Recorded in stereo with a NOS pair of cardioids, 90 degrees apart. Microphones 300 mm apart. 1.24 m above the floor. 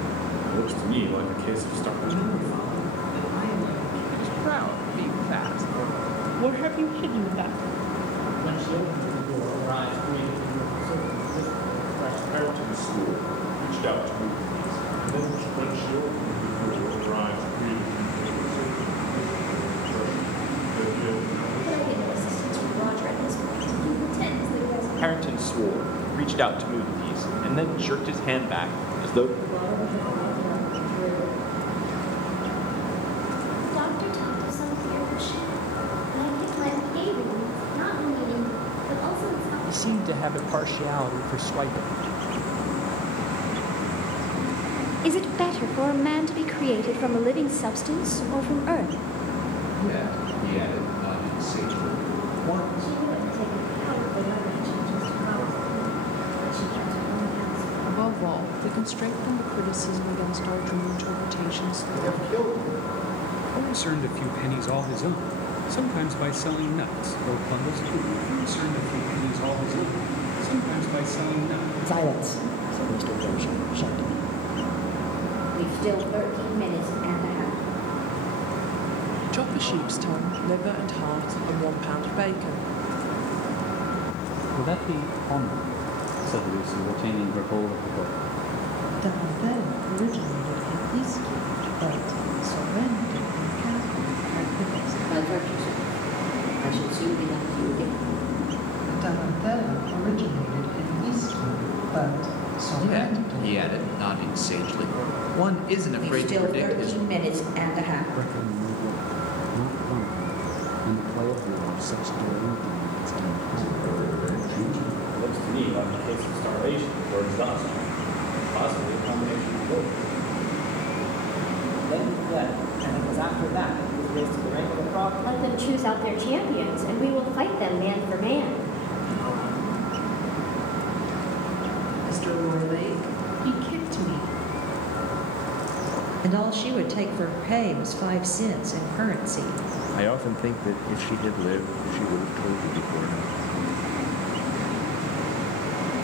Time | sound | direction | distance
0.5 | a man speaking | 40° right | 1.6 m
2.0 | a man speaking | 65° left | 2.5 m
4.1 | a woman speaking | 60° right | 0.6 m
6.4 | a woman speaking | 25° right | 0.7 m
8.4 | a man speaking | 50° right | 2.5 m
12.3 | a man speaking | 25° right | 3 m
15.6 | a man speaking | 50° right | 1.4 m
21.6 | a woman speaking | 30° left | 2.5 m
25.0 | a man speaking | 5° left | 1.0 m
29.4 | a woman speaking | 65° right | 1.6 m
33.6 | a woman speaking | 65° left | 2.5 m
36.8 | a woman speaking | 40° right | 1.6 m
39.7 | a man speaking | 15° right | 0.6 m
45.0 | a woman speaking | 5° left | 0.7 m
49.8 | a man speaking | 30° left | 2.0 m
52.8 | a woman speaking | 45° right | 1.3 m
57.9 | a woman speaking | 60° left | 0.7 m
61.9 | a man speaking | 5° left | 2.5 m
63.6 | a man speaking | 30° left | 0.7 m
68.3 | a man speaking | 30° right | 1.9 m
71.9 | a man speaking | 15° left | 1.1 m
75.5 | a woman speaking | 25° right | 3 m
79.3 | a woman speaking | 55° right | 0.6 m
84.5 | a man speaking | 20° left | 0.6 m
88.9 | a woman speaking | 20° right | 1.1 m
95.1 | a man speaking | 5° right | 3.5 m
98.9 | a woman speaking | 5° right | 4 m
102.8 | a man speaking | 55° left | 1.1 m
106.0 | a woman speaking | 30° right | 1.7 m
108.2 | a man speaking | 50° right | 0.6 m
113.5 | a man speaking | 15° left | 3 m
115.1 | a man speaking | 20° right | 2.5 m
121.9 | a man speaking | 10° right | 3 m
125.2 | a woman speaking | 10° left | 2.0 m
132.1 | a woman speaking | 45° right | 2 m
136.2 | a woman speaking | 35° right | 0.9 m
139.9 | a man speaking | 50° left | 0.5 m